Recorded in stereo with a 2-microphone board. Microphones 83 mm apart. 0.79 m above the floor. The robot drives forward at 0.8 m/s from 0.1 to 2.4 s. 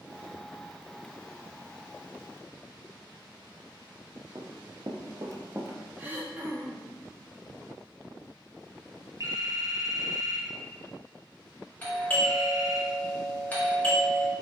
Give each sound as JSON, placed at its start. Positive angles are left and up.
{"t": 4.3, "sound": "running footsteps", "side_deg": -55, "distance_m": 1.2}
{"t": 6.0, "sound": "throat clearing", "side_deg": -20, "distance_m": 1.0}
{"t": 9.2, "sound": "a phone ringing", "side_deg": -45, "distance_m": 2.0}
{"t": 11.8, "sound": "a doorbell", "side_deg": 20, "distance_m": 1.8}